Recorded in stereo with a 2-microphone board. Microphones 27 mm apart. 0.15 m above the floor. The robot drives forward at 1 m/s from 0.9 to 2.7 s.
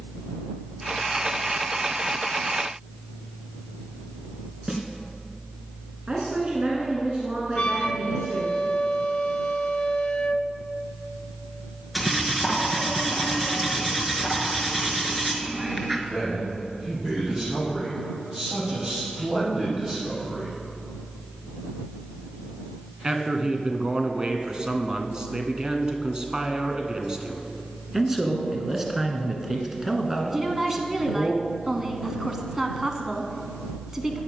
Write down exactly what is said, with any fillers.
I suppose remembering feels more like that in history. And then he made a discovery. Such a splendid discovery. After he had been gone away for some months, they began to conspire against him. And so, in less time than it takes to tell about it... You know what I should really like? Only, of course, it's not possible. To be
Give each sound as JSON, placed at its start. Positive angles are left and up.
{"t": 4.7, "sound": "a snare drum", "side_deg": -30, "distance_m": 1.7}
{"t": 6.1, "sound": "a woman speaking", "side_deg": -40, "distance_m": 1.9}
{"t": 7.5, "sound": "a flute", "side_deg": 45, "distance_m": 0.6}
{"t": 11.9, "sound": "cutlery clinking", "side_deg": -5, "distance_m": 1.3}
{"t": 16.1, "sound": "a man speaking", "side_deg": -25, "distance_m": 5.0}
{"t": 23.0, "sound": "a man speaking", "side_deg": -30, "distance_m": 1.2}
{"t": 27.9, "sound": "a man speaking", "side_deg": -15, "distance_m": 1.4}
{"t": 30.3, "sound": "a woman speaking", "side_deg": -15, "distance_m": 1.0}